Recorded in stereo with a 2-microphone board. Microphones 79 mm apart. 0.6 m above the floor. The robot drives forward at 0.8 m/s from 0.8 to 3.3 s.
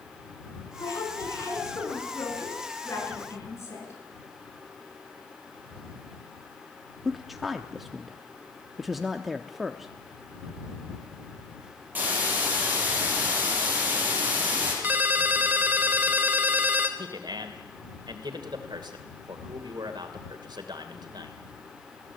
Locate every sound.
0.8 s a woman speaking: 50° left (ahead or behind), 5 m; by 3.9 s 35° left (ahead or behind), 6.5 m
7.0 s a man speaking: centre (ahead or behind), 0.8 m
11.9 s a hiss: 20° right (ahead or behind), 7 m
14.8 s a ringtone: 20° right (ahead or behind), 1.8 m
17.0 s a man speaking: 65° right (ahead or behind), 2.5 m